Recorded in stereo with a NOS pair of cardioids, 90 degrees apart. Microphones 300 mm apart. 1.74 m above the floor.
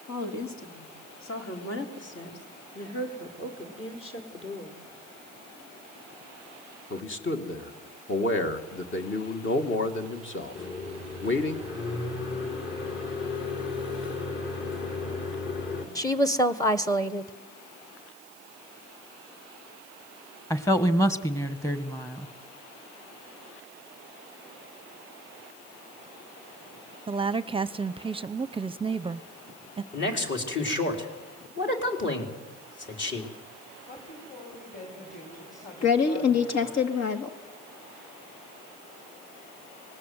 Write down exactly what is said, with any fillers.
followed instantly, saw her run up the steps, and heard her open and shut the door. For he stood there, aware that they knew no more than himself, waiting. She was self-isolated. I felt we must be near to Thirty Mile. The latter cast an impatient look at his neighbor. The next was too short. What a dumpling, said she. Dreaded and detested rival.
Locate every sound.
0.1 s a woman speaking: 65° left, 4 m; by 4.8 s 45° left, 5.5 m
6.9 s a man speaking: 40° left, 2.5 m
10.6 s a microwave: 40° left, 5 m
15.9 s a woman speaking: 10° left, 1.3 m
20.5 s a woman speaking: 10° left, 1.8 m
27.1 s a woman speaking: 20° right, 0.9 m
29.9 s a man speaking: 40° left, 4.5 m
33.9 s a woman speaking: 25° left, 5.5 m
35.8 s a woman speaking: 60° left, 2.5 m